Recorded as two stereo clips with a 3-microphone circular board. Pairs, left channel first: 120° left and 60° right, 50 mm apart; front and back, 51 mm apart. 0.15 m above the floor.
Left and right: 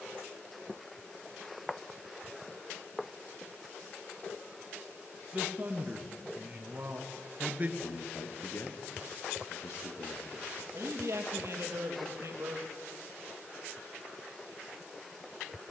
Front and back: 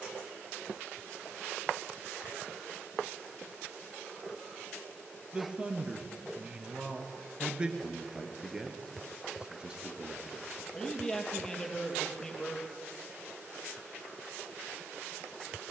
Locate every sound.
5.3 s a man speaking: 115° right, 2.5 m
7.8 s a man speaking: 110° left, 3 m
10.7 s a woman speaking: 80° right, 4 m